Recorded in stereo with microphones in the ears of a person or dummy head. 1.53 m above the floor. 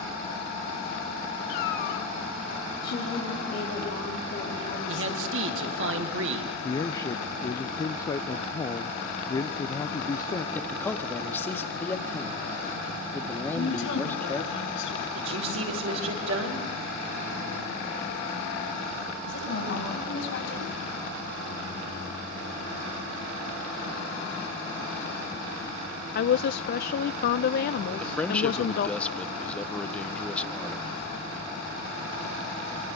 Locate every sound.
1.5 s a cat meowing: 65° left (ahead or behind), 2 m
2.8 s a woman speaking: 40° left (ahead or behind), 4 m
4.9 s a man speaking: 70° right (ahead or behind), 2.5 m
6.6 s a man speaking: 10° left (ahead or behind), 0.5 m
10.6 s a man speaking: 20° left (ahead or behind), 1.6 m
13.5 s a woman speaking: 85° left, 9 m
15.1 s a woman speaking: 70° right (ahead or behind), 4.5 m
19.2 s a woman speaking: 85° left, 8.5 m
26.1 s a woman speaking: 60° left (ahead or behind), 0.6 m
27.9 s a man speaking: 15° left (ahead or behind), 1.2 m